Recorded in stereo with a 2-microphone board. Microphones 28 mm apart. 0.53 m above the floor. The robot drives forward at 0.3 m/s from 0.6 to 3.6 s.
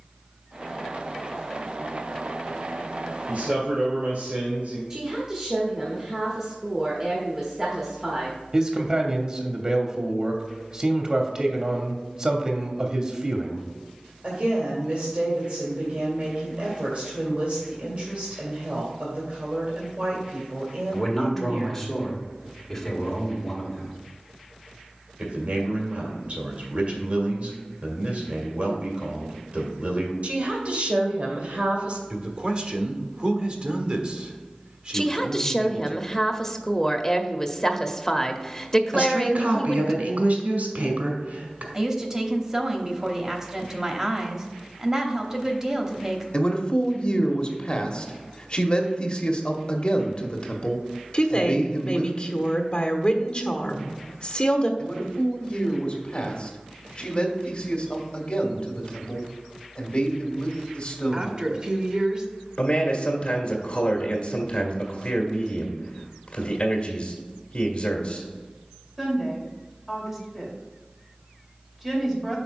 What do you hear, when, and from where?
3.3 s a man speaking: 60° right (ahead or behind), 2 m; by 4.8 s 65° right (ahead or behind), 2 m
4.9 s a woman speaking: 25° right (ahead or behind), 1.2 m
8.5 s a man speaking: 35° right (ahead or behind), 0.7 m
14.2 s a woman speaking: 50° right (ahead or behind), 1.9 m
20.9 s a man speaking: 5° left (ahead or behind), 2.0 m
25.2 s a man speaking: 50° right (ahead or behind), 2.5 m
30.2 s a woman speaking: 60° right (ahead or behind), 1.8 m
32.1 s a man speaking: 40° right (ahead or behind), 1.3 m
34.9 s a woman speaking: 20° left (ahead or behind), 0.6 m
38.9 s a woman speaking: 70° right (ahead or behind), 1.8 m
41.7 s a woman speaking: 15° right (ahead or behind), 0.9 m
46.3 s a man speaking: 40° left (ahead or behind), 0.9 m
51.1 s a woman speaking: 40° left (ahead or behind), 1.1 m
54.8 s a man speaking: 35° left (ahead or behind), 2 m
61.1 s a woman speaking: 25° right (ahead or behind), 1.1 m
62.6 s a man speaking: 45° left (ahead or behind), 1.8 m
69.0 s a woman speaking: 5° right (ahead or behind), 2.5 m